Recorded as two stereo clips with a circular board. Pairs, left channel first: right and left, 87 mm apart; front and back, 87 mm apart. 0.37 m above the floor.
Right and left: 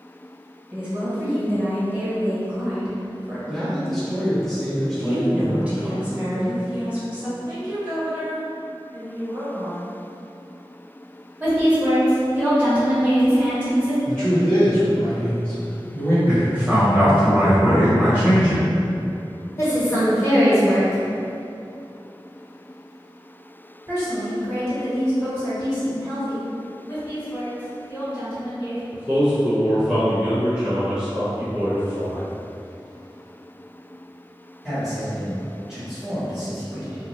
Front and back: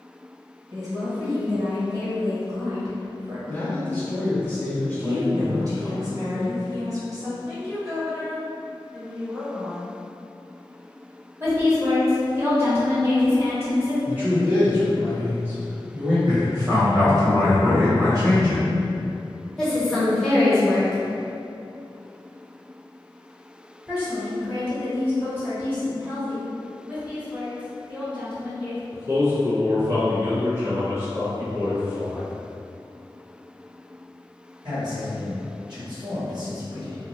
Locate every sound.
0.7 s a woman speaking: 160° left, 1.1 m
3.5 s a man speaking: 10° right, 0.8 m
5.0 s a woman speaking: 155° left, 1.1 m
7.5 s a woman speaking: 120° left, 1.0 m
11.4 s a woman speaking: 145° left, 1.5 m
14.1 s a man speaking: 160° right, 1.1 m
16.3 s a man speaking: 155° left, 1.5 m
19.6 s a woman speaking: 80° right, 1.2 m
23.9 s a woman speaking: 125° left, 1.7 m
26.9 s a woman speaking: 115° right, 1.7 m
28.9 s a man speaking: 160° left, 1.2 m
34.6 s a man speaking: 175° left, 1.9 m